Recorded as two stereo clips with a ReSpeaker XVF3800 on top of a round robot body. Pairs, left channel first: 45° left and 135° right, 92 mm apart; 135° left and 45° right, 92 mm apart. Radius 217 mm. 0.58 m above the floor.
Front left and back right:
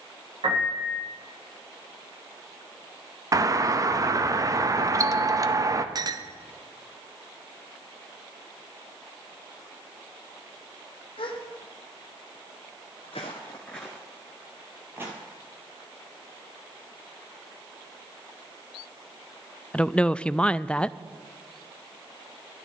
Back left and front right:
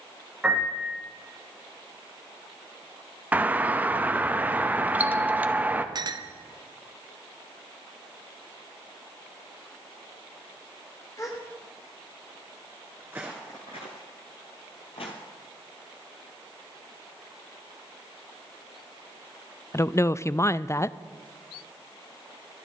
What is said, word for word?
I don't know if you mind that.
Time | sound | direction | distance
0.4 | a piano | 130° right | 9 m
3.3 | a doorbell | 110° right | 1.2 m
6.0 | a clink | 90° right | 0.6 m
11.2 | a gasp | 75° left | 1.6 m
13.0 | footsteps | 15° left | 0.6 m
19.7 | a woman speaking | 115° left | 0.6 m